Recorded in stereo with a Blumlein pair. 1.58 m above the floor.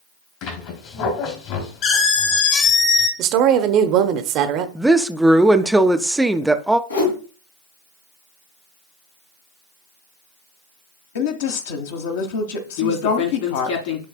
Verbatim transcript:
The story of a nude woman, et cetera. This grew until it seemed that all... In the distance was a little gypsy donkey cart.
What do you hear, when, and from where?
0.4 s a squeak: 40° left, 1.7 m
3.2 s a woman speaking: 40° right, 0.8 m
4.8 s a woman speaking: 5° right, 0.5 m
6.9 s a whoosh: 70° left, 1.5 m
11.2 s a woman speaking: 55° left, 1.2 m
12.8 s a man speaking: 50° left, 3 m